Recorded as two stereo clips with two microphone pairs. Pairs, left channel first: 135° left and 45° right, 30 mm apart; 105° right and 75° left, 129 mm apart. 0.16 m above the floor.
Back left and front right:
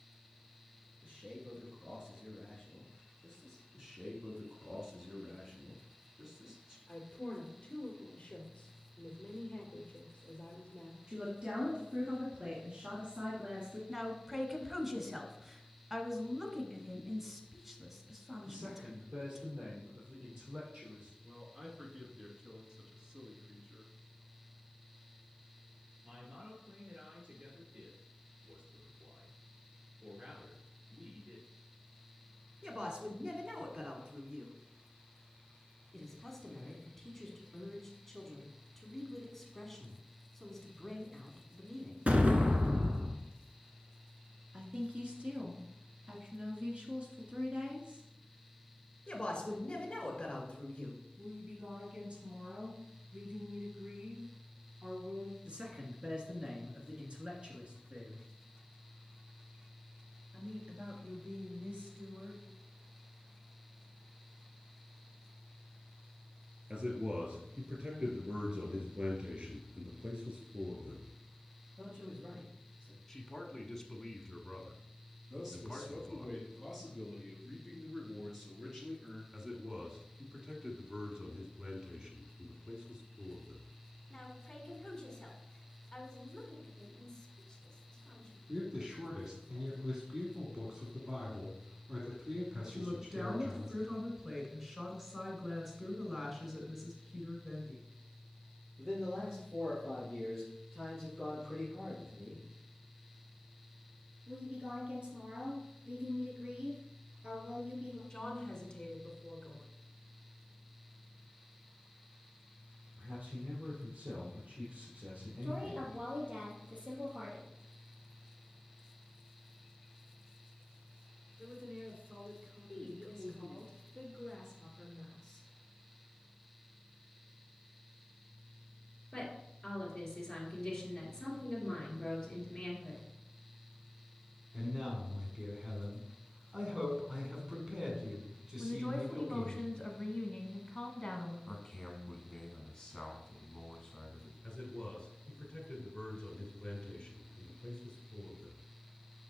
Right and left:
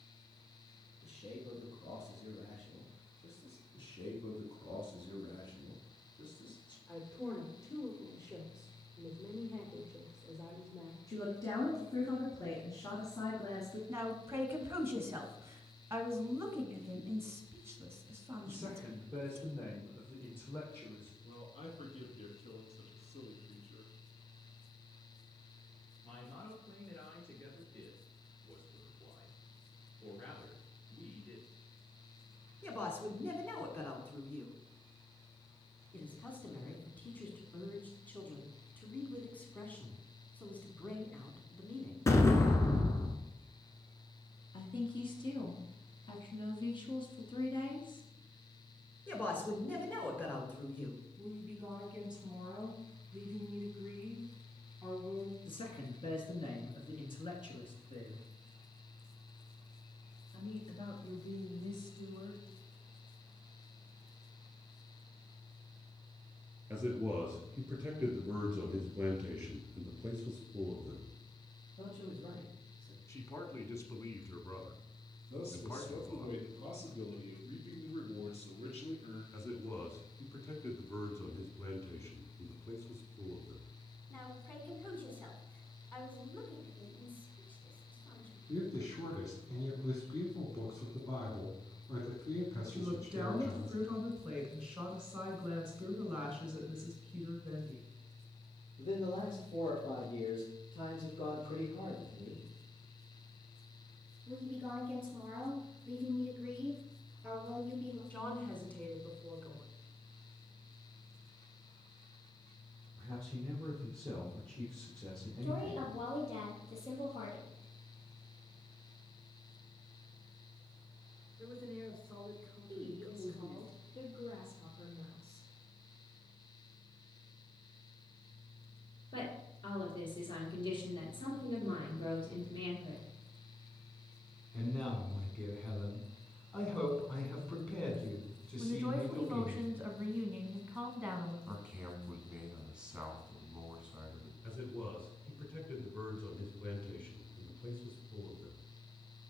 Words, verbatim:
The shape of the cross is irrational, just as the shape of the cross is irrational, just as I've torn up two of my shirts and as many handkerchiefs as I was mad. She looked down at the fruit on her plate and shot a side glance with, now pray compose yourself. I was looking at him in speechless astonishment. The second bears the name of the intellectualist. Well, I forgive your killing such a silly creature. My model queen and I together did, was the reply. Or rather, we did. Your boss would never know it got out through you. It is customary for teachers to urge the children to read with expression so as to bring out the meaning. I think you still have no victuals for three days. Your boss would never know it got out through you. Will you be gone again tomorrow, leaving me to grieve? Or will... The second bears the name of the intellectualist theory. I mean about you being Miss Stewart. As it was, he protected the birds on his plantation, and the place was full of them. Fletcher was right. She partly disbelieved her brother. Thus was swept away the possibility of reaping the rewards so richly earned. As it was, he protected the birds on his plantation, and the place was full of them. Now pray compose yourself. I was looking at him in speechless astonishment. Three of the shortest and yet most beautiful books of the Bible are the three epistles. She looked down at the fruit on her plate and shot a side glance through the lashes at Missus Peter Bendy. Within the last four or five years, times have gone pretty hard with me. Will you be gone again tomorrow, leaving me to grieve? Or will you be... John hesitated before going. Perhaps he never himself achieved success in anything. Story of Wali Dad, the Simple-Hearted. There was an air of solid company. It was called The Grasshopper Mouse. But all of this is on condition that something of mine grows into manhood. And now, my dear Helen, I hope I have prepared you to when see me When the joyful emotions of reunion had calmed down. Our camp was made on the south and lower side of it. As it was, he protected the birds on his plantation, and the place was full of them.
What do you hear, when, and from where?
1.0 s a man speaking: 85° right, 2.5 m; by 3.6 s 130° right, 2 m
3.7 s a man speaking: 100° right, 2 m
6.9 s a woman speaking: 165° right, 2.5 m
11.1 s a woman speaking: 65° right, 1.6 m
13.9 s a woman speaking: 30° left, 1.1 m
18.4 s a man speaking: 35° right, 4 m
21.2 s a man speaking: 105° right, 1.7 m
26.0 s a man speaking: 35° right, 3 m
32.6 s a woman speaking: 40° right, 1.5 m
35.9 s a man speaking: 155° right, 1.2 m
42.1 s an explosion: 45° right, 0.9 m
44.5 s a woman speaking: 75° right, 1.8 m
49.1 s a woman speaking: 175° right, 2 m
51.2 s a woman speaking: 5° right, 3 m
55.5 s a man speaking: 80° right, 2 m
60.3 s a woman speaking: 65° right, 2 m
66.7 s a man speaking: straight ahead, 3 m
71.8 s a man speaking: 70° right, 3.5 m
73.1 s a man speaking: 150° right, 1.2 m
75.3 s a man speaking: 120° right, 2.5 m
79.3 s a man speaking: 65° right, 1.5 m
84.1 s a woman speaking: 170° right, 1.8 m
88.5 s a man speaking: 80° right, 1.8 m
92.7 s a woman speaking: 5° right, 1.5 m
98.8 s a man speaking: 115° right, 3.5 m
104.3 s a woman speaking: 5° right, 4 m
108.1 s a woman speaking: 175° right, 1.7 m
113.0 s a man speaking: 30° right, 3.5 m
115.4 s a woman speaking: 70° right, 3 m
121.4 s a man speaking: 25° right, 1.9 m
122.7 s a woman speaking: 135° right, 2 m
129.1 s a woman speaking: 150° right, 3 m
134.5 s a man speaking: 35° right, 1.8 m
138.6 s a woman speaking: 125° left, 1.1 m
141.5 s a man speaking: 140° left, 1.7 m
144.4 s a man speaking: 175° right, 1.7 m